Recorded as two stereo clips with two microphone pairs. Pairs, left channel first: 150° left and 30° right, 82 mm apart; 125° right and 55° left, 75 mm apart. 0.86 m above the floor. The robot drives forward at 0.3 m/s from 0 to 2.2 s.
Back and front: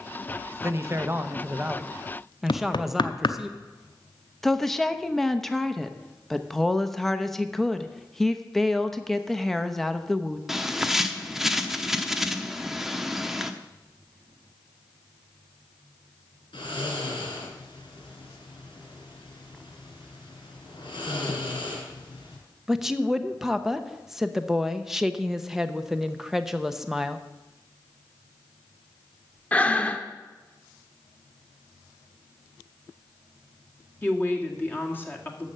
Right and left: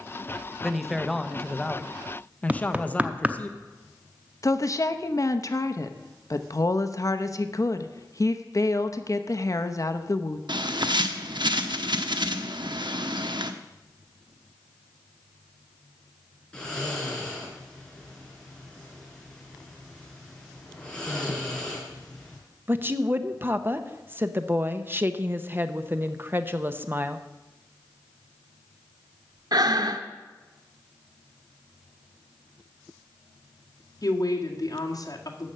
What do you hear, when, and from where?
0.6 s a man speaking: 30° right, 0.7 m; by 3.5 s 110° right, 0.6 m
2.5 s knocking: 125° left, 0.7 m
4.4 s a woman speaking: 125° right, 0.8 m
10.5 s a bird: 55° left, 0.8 m
16.5 s snoring: 160° left, 4 m
22.7 s a woman speaking: 50° left, 0.7 m
29.5 s breathing: 75° left, 0.8 m
34.0 s a woman speaking: 150° right, 1.9 m